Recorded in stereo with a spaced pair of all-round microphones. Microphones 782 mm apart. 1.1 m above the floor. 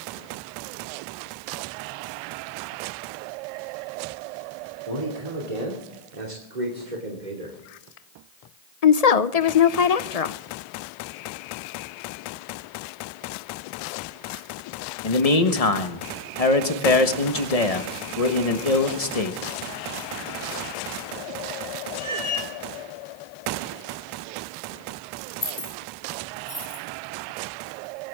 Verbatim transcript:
Won't he come again? asked grief-stricken Peter. And so, there was no fight after all. In the meantime, Herod's affairs in Judea were in an ill state.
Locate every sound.
4.9 s a man speaking: 45° right (ahead or behind), 2.5 m; by 7.6 s 75° right (ahead or behind), 3 m
8.8 s a woman speaking: 55° left (ahead or behind), 0.8 m
15.0 s a man speaking: 50° left (ahead or behind), 1.4 m
22.0 s a cat meowing: 70° left (ahead or behind), 4 m
25.4 s keys jangling: 50° left (ahead or behind), 7 m